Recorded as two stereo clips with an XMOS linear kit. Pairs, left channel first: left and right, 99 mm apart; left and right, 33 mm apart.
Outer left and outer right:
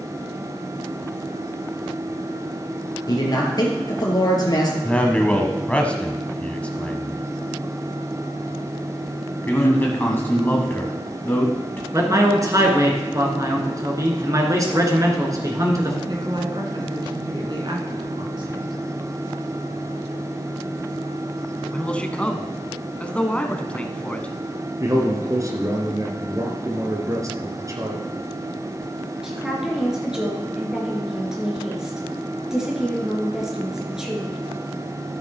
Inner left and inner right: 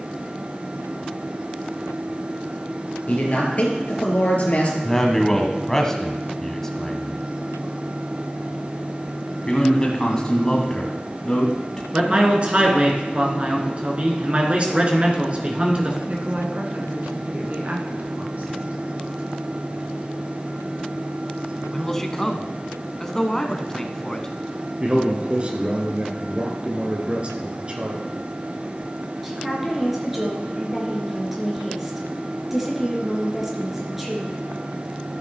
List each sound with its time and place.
3.1 s a man speaking: 40° left (ahead or behind), 3.5 m
4.8 s a man speaking: 15° left (ahead or behind), 1.1 m
9.5 s a man speaking: 20° left (ahead or behind), 1.5 m
11.9 s a man speaking: 35° right (ahead or behind), 2.5 m
16.1 s a woman speaking: 50° right (ahead or behind), 2.5 m
21.7 s a man speaking: 15° left (ahead or behind), 1.3 m
24.8 s a man speaking: 35° right (ahead or behind), 2 m
29.2 s a woman speaking: 5° right (ahead or behind), 3 m